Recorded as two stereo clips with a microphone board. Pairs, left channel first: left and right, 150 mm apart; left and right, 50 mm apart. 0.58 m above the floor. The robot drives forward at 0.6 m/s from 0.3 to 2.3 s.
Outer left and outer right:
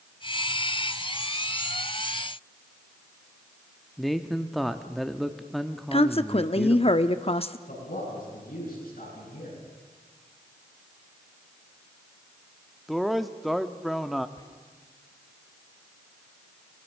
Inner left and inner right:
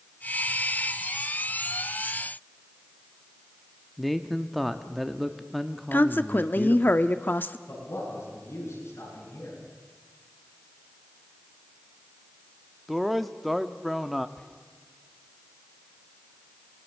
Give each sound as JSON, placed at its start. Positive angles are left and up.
{"t": 4.0, "sound": "a man speaking", "side_deg": 0, "distance_m": 0.8}
{"t": 5.9, "sound": "a woman speaking", "side_deg": 40, "distance_m": 0.7}
{"t": 7.7, "sound": "a man speaking", "side_deg": 80, "distance_m": 9.5}
{"t": 12.9, "sound": "a man speaking", "side_deg": 0, "distance_m": 0.8}
{"t": 14.4, "sound": "whispering", "side_deg": 25, "distance_m": 1.0}